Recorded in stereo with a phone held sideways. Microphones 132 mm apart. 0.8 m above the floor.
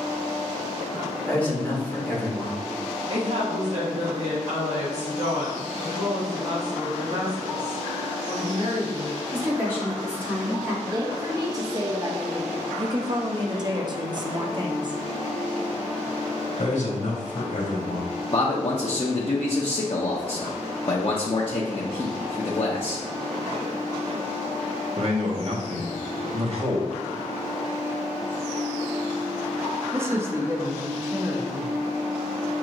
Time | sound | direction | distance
1.3 | a man speaking | 15° left (ahead or behind) | 1.8 m
3.1 | a woman speaking | 60° right (ahead or behind) | 1.5 m
9.3 | a woman speaking | 15° right (ahead or behind) | 1.9 m
10.8 | a woman speaking | 30° right (ahead or behind) | 0.7 m
12.8 | a woman speaking | 35° right (ahead or behind) | 0.5 m
16.6 | a man speaking | 65° left (ahead or behind) | 1.2 m
18.3 | a man speaking | 45° left (ahead or behind) | 0.6 m
25.0 | a man speaking | 50° right (ahead or behind) | 0.9 m
29.9 | a man speaking | 20° right (ahead or behind) | 0.6 m